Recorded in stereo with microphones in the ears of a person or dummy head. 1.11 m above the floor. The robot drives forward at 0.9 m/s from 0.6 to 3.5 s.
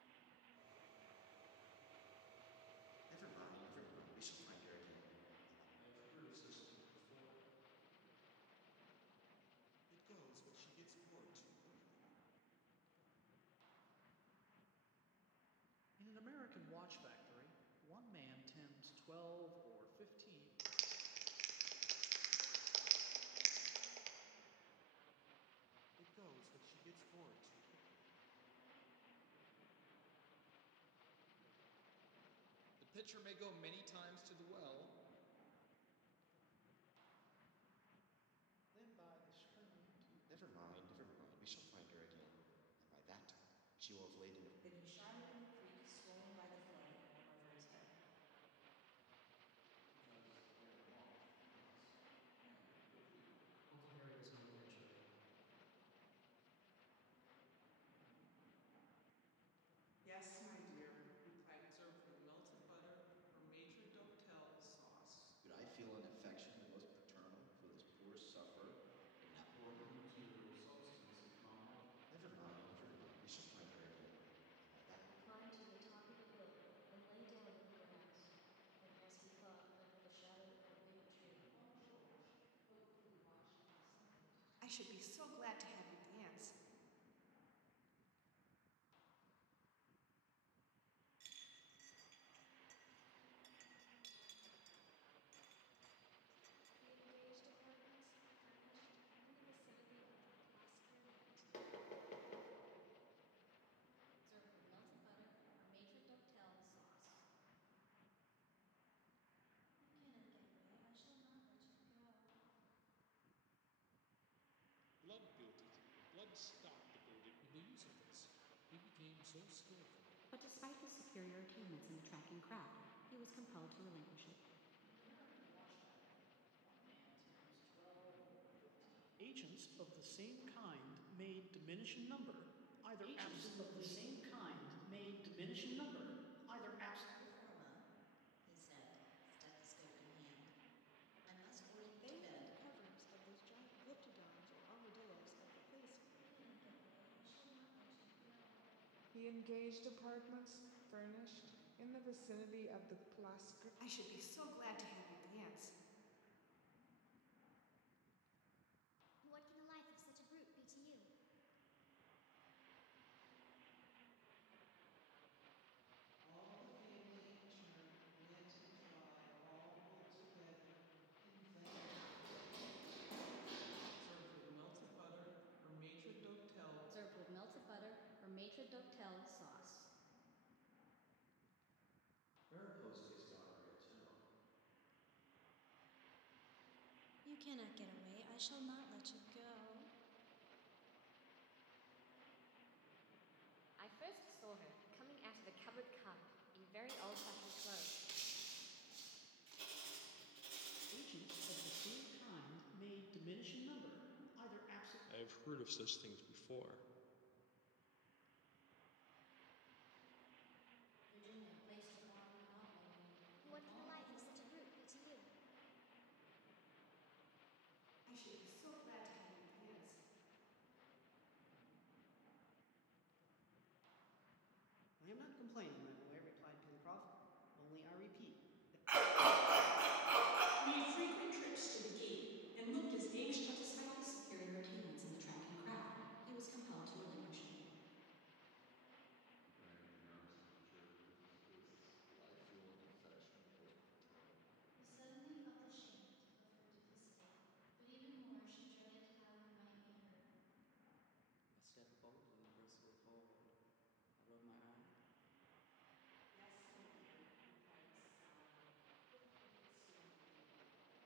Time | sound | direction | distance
3.1 | a man speaking | 70° left (ahead or behind) | 1.7 m
5.8 | a man speaking | 70° left (ahead or behind) | 3.5 m
9.9 | a man speaking | 35° left (ahead or behind) | 1.5 m
16.0 | a man speaking | 10° right (ahead or behind) | 0.7 m
20.6 | a clap | 35° right (ahead or behind) | 0.9 m
26.0 | a man speaking | 20° right (ahead or behind) | 0.6 m
32.8 | a man speaking | 40° right (ahead or behind) | 0.6 m
38.7 | a man speaking | 5° left (ahead or behind) | 1.6 m
40.3 | a man speaking | 30° right (ahead or behind) | 1.3 m
44.6 | a woman speaking | 45° right (ahead or behind) | 2 m
49.9 | a man speaking | 30° left (ahead or behind) | 4.5 m
53.7 | a man speaking | 80° left | 3.5 m
60.0 | a woman speaking | 55° left (ahead or behind) | 2 m
61.7 | a woman speaking | 85° left | 1.8 m
65.4 | a man speaking | 65° right (ahead or behind) | 2.0 m
69.5 | a man speaking | 50° left (ahead or behind) | 5.5 m
72.1 | a man speaking | 40° right (ahead or behind) | 2 m
75.1 | a woman speaking | 20° left (ahead or behind) | 1.8 m
81.5 | a woman speaking | 60° left (ahead or behind) | 4 m
84.6 | a woman speaking | 75° right (ahead or behind) | 1.5 m
91.2 | a clink | 50° right (ahead or behind) | 0.9 m
96.8 | a woman speaking | 55° right (ahead or behind) | 1.7 m
101.5 | knocking | 40° left (ahead or behind) | 1.3 m
104.3 | a woman speaking | 75° right (ahead or behind) | 1.3 m
109.8 | a woman speaking | 25° right (ahead or behind) | 2.5 m
115.0 | a man speaking | 45° right (ahead or behind) | 1.0 m
117.4 | a man speaking | 30° right (ahead or behind) | 0.7 m
120.3 | a woman speaking | 10° left (ahead or behind) | 0.7 m
124.8 | a man speaking | 35° left (ahead or behind) | 4 m
129.2 | a man speaking | 40° right (ahead or behind) | 0.8 m
133.0 | a man speaking | centre (ahead or behind) | 1.7 m
137.1 | a woman speaking | 70° right (ahead or behind) | 2 m
142.0 | a woman speaking | 30° left (ahead or behind) | 0.7 m
146.1 | a woman speaking | 15° right (ahead or behind) | 4.5 m
149.1 | a woman speaking | 60° right (ahead or behind) | 0.5 m
153.8 | a woman speaking | 85° left | 1.0 m
159.2 | a woman speaking | 75° left (ahead or behind) | 0.6 m
166.2 | a woman speaking | 55° left (ahead or behind) | 5 m
171.7 | running footsteps | 35° left (ahead or behind) | 5 m
174.0 | a woman speaking | 75° right (ahead or behind) | 1.6 m
176.9 | a woman speaking | 15° right (ahead or behind) | 0.7 m
182.5 | a man speaking | 30° left (ahead or behind) | 1.8 m
187.2 | a woman speaking | 25° right (ahead or behind) | 0.8 m
193.8 | a woman speaking | 10° right (ahead or behind) | 1.0 m
196.9 | writing | 25° right (ahead or behind) | 2.5 m
200.9 | a man speaking | 40° left (ahead or behind) | 0.9 m
205.1 | a man speaking | 40° left (ahead or behind) | 0.6 m
211.1 | a woman speaking | 40° left (ahead or behind) | 3 m
213.4 | a woman speaking | 15° left (ahead or behind) | 0.8 m
218.1 | a woman speaking | 70° left (ahead or behind) | 1.9 m
225.0 | a man speaking | 50° left (ahead or behind) | 0.9 m
228.9 | a dog barking | 10° right (ahead or behind) | 3 m
230.6 | a woman speaking | 65° left (ahead or behind) | 4 m
233.5 | a woman speaking | 50° left (ahead or behind) | 4.5 m
239.5 | a man speaking | 15° left (ahead or behind) | 2.5 m
242.1 | a man speaking | 25° left (ahead or behind) | 2 m
244.8 | a woman speaking | 50° left (ahead or behind) | 5 m
251.6 | a man speaking | 40° left (ahead or behind) | 0.9 m
256.3 | a woman speaking | 15° right (ahead or behind) | 3.5 m